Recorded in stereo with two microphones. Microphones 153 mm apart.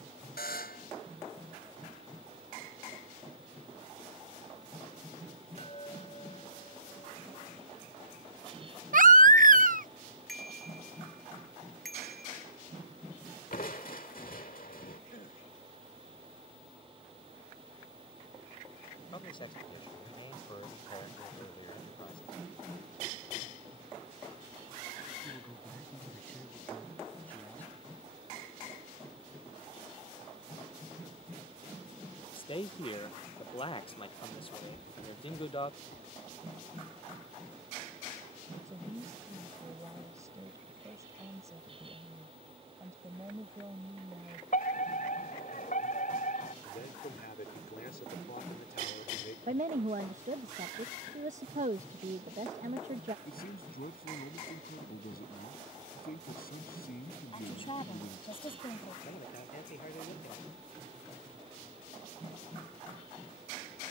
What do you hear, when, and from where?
0.4 s a buzzer: 85° left
5.6 s a chime: 40° left (ahead or behind)
8.9 s a baby crying: 60° right (ahead or behind)
10.3 s a bicycle bell: centre (ahead or behind)
13.5 s crushing: 70° left (ahead or behind)
15.1 s a gasp: 65° left (ahead or behind)
19.1 s a man speaking: 35° left (ahead or behind)
25.2 s a man speaking: 10° left (ahead or behind)
32.2 s a man speaking: 35° left (ahead or behind)
34.7 s a thud: 65° left (ahead or behind)
38.6 s a woman speaking: 20° right (ahead or behind)
44.5 s a fire alarm: 60° left (ahead or behind)
46.6 s a man speaking: 80° left
49.5 s a woman speaking: 55° right (ahead or behind)
53.2 s a man speaking: 75° left (ahead or behind)
57.3 s a woman speaking: 35° left (ahead or behind)
59.0 s a man speaking: 60° left (ahead or behind)